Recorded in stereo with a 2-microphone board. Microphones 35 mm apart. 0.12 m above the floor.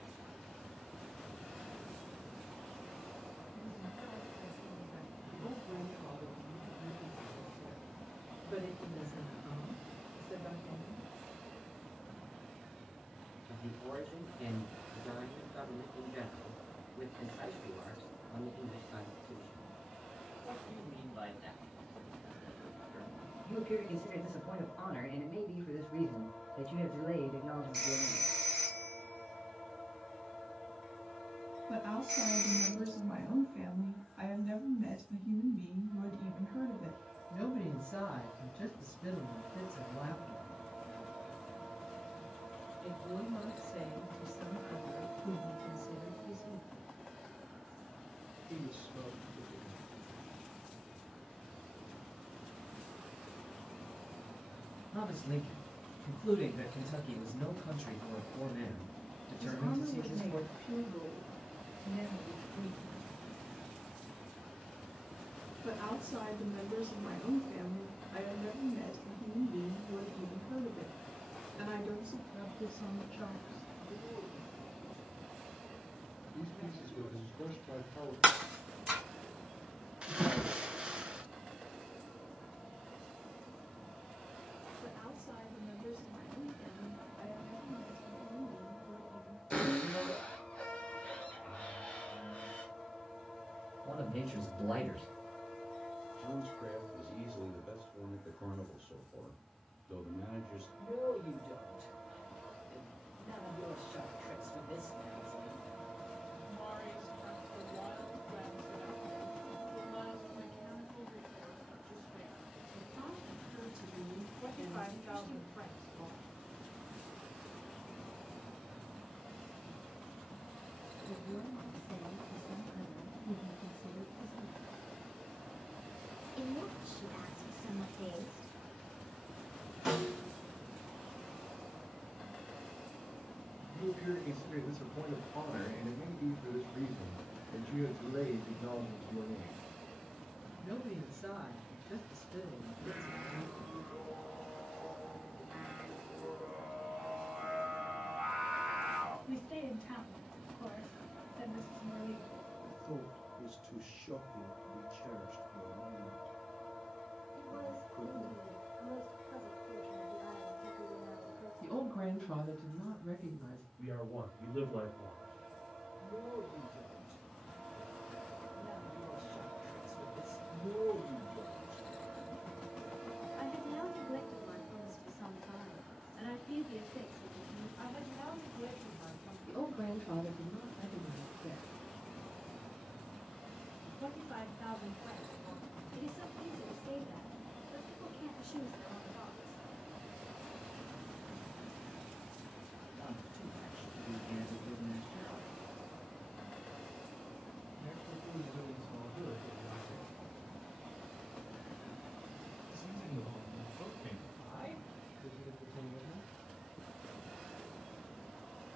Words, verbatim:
But it doesn't come. Is it back in? Of the origin and design of government in general, with concise remarks on the English Constitution. What do you mean by that? You appear to consider this a point of honor, and it may be for this reason that you have delayed acknowledgement of your name. But outside the members of my own family, I have never met a human being who had even heard of it. Nobody inside, just the spittle and fits of laughter. It will not say to some other whom he considered his equal. He spoke to him. Thomas Lincoln, concluding that Kentucky was no country for a poor man, determined to seek his fortune. Pure gold, never be free. But outside the members of my own family, I have never met a human being who had even heard of it. And I don't subscribe to some chops. These pieces have been crushed by power. But outside the members of my own family, I have never met a human being who had even heard of it. One of nature's blighters. John's craft was easily the best one at the carnival so far, though the managers... No, you don't. None of your sharp tricks for this magazine. Marius cast a wild glance about him, the last mechanical resource of despair. The thought occurred to me, twenty-five thousand francs a lot. It will not say to some other whom he considered his equal. In what? She asked, somewhat dazed. You appear to consider this a point of honor, and it may be for this reason that you have delayed acknowledgement of your name. Nobody inside, just the spittle and fits of laughter. We stay in town, of course, said Missus Morley. The thought was too shocking to be cherished for a moment. It was, indeed, a most pleasant portion of the island that we were now approaching. The old grandfather did not recognize. We are one. We live like one. No, you don't. None of your sharp tricks with this. No, you don't. I had now neglected my promise for some time, and I feared the effects of this new... I had now neglected my promise. The old grandfather did not recognize death. twenty-five thousand francs a lot. It is so easy to say that, but people can't choose their own thoughts. Not too much, to be candid here, Master. I... Next, look who is doing small good for the object class. Seizing the volume with both fingers. I? Did you get the same with me?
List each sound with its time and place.
3.5 s a woman speaking: 5° left (ahead or behind), 1.8 m; by 6.3 s 25° right (ahead or behind), 1.7 m
5.3 s a woman speaking: 40° right (ahead or behind), 1.9 m
8.4 s a woman speaking: 5° right (ahead or behind), 1.9 m
13.5 s a man speaking: 5° right (ahead or behind), 1.9 m
20.4 s a man speaking: 5° left (ahead or behind), 1.5 m
23.5 s a man speaking: 20° left (ahead or behind), 1.1 m
27.7 s a phone ringing: 5° right (ahead or behind), 1.2 m
31.7 s a woman speaking: 15° right (ahead or behind), 2 m
37.3 s a woman speaking: 25° left (ahead or behind), 1.2 m
42.8 s a woman speaking: 15° right (ahead or behind), 1.1 m
48.5 s a man speaking: 40° right (ahead or behind), 1.3 m
54.9 s a man speaking: 25° left (ahead or behind), 1.8 m
59.4 s a woman speaking: 5° left (ahead or behind), 1.9 m
65.6 s a woman speaking: 35° right (ahead or behind), 1.5 m
72.3 s a woman speaking: 25° left (ahead or behind), 1.7 m
73.8 s a man speaking: 10° left (ahead or behind), 1.3 m
76.3 s a man speaking: 30° left (ahead or behind), 2.5 m
78.2 s breaking glass: 25° right (ahead or behind), 0.9 m
80.0 s a splash: 30° right (ahead or behind), 0.5 m
84.8 s a woman speaking: 30° right (ahead or behind), 1.5 m
89.5 s a cupboard door: 35° left (ahead or behind), 1.1 m
93.8 s a man speaking: centre (ahead or behind), 1.2 m
96.2 s a man speaking: 15° right (ahead or behind), 1.5 m
100.8 s a man speaking: centre (ahead or behind), 2 m
106.5 s a woman speaking: 10° left (ahead or behind), 1.1 m
112.7 s a woman speaking: 25° right (ahead or behind), 1.5 m
114.4 s a woman speaking: 20° left (ahead or behind), 1.2 m
121.1 s a woman speaking: 40° left (ahead or behind), 1.6 m
126.4 s a woman speaking: 35° right (ahead or behind), 1.2 m
129.8 s a snare drum: 5° right (ahead or behind), 1.2 m
133.7 s a man speaking: 5° left (ahead or behind), 1.4 m
140.6 s a woman speaking: 5° right (ahead or behind), 1.9 m
142.8 s singing: 35° right (ahead or behind), 1.5 m
149.3 s a woman speaking: 20° left (ahead or behind), 1.9 m
152.6 s a man speaking: 15° right (ahead or behind), 1.1 m
157.3 s a woman speaking: 20° left (ahead or behind), 1.1 m
161.6 s a woman speaking: 20° left (ahead or behind), 1.4 m
163.8 s a man speaking: 15° left (ahead or behind), 1.9 m
166.0 s a man speaking: 5° right (ahead or behind), 2.5 m
170.5 s a man speaking: 20° right (ahead or behind), 1.1 m
173.4 s a woman speaking: 5° right (ahead or behind), 1.2 m
177.8 s a woman speaking: 20° left (ahead or behind), 1.8 m
179.5 s a woman speaking: 30° left (ahead or behind), 2 m
184.0 s a woman speaking: 10° right (ahead or behind), 1.4 m
185.9 s a woman speaking: 20° left (ahead or behind), 1.1 m
192.9 s a man speaking: 10° right (ahead or behind), 1.8 m
197.8 s a man speaking: 15° left (ahead or behind), 2.5 m
202.7 s a man speaking: 30° right (ahead or behind), 2.0 m
204.4 s a man speaking: 30° left (ahead or behind), 1.8 m